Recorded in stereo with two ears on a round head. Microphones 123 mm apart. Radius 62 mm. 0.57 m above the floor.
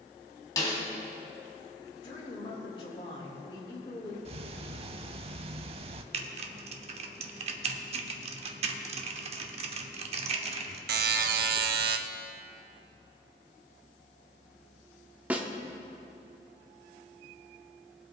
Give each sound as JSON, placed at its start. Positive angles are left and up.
{"t": 0.6, "sound": "a snare drum", "side_deg": 25, "distance_m": 2.0}
{"t": 2.0, "sound": "a woman speaking", "side_deg": 40, "distance_m": 2.0}
{"t": 4.2, "sound": "ticking", "side_deg": -45, "distance_m": 0.5}
{"t": 6.1, "sound": "typing on a keyboard", "side_deg": -50, "distance_m": 0.8}
{"t": 10.9, "sound": "a buzzer", "side_deg": -80, "distance_m": 0.7}
{"t": 15.3, "sound": "a snare drum", "side_deg": -10, "distance_m": 0.8}